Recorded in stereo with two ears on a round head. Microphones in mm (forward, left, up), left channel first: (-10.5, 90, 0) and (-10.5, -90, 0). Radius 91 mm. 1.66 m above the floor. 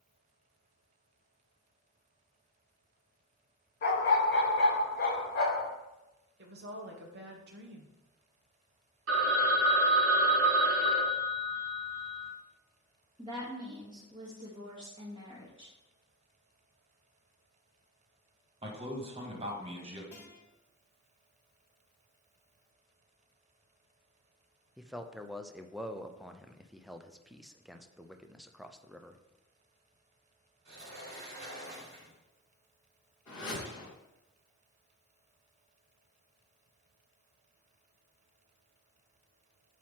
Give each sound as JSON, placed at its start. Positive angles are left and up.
{"t": 3.8, "sound": "a dog barking", "side_deg": 50, "distance_m": 1.6}
{"t": 6.4, "sound": "a woman speaking", "side_deg": -60, "distance_m": 1.4}
{"t": 9.1, "sound": "a phone ringing", "side_deg": -70, "distance_m": 1.4}
{"t": 13.2, "sound": "a woman speaking", "side_deg": -25, "distance_m": 1.8}
{"t": 18.6, "sound": "a man speaking", "side_deg": -30, "distance_m": 1.7}
{"t": 20.1, "sound": "a guitar", "side_deg": 5, "distance_m": 2.5}
{"t": 24.8, "sound": "a man speaking", "side_deg": -5, "distance_m": 0.6}
{"t": 30.6, "sound": "a sliding door", "side_deg": -55, "distance_m": 3.5}
{"t": 33.3, "sound": "a whoosh", "side_deg": 20, "distance_m": 3.5}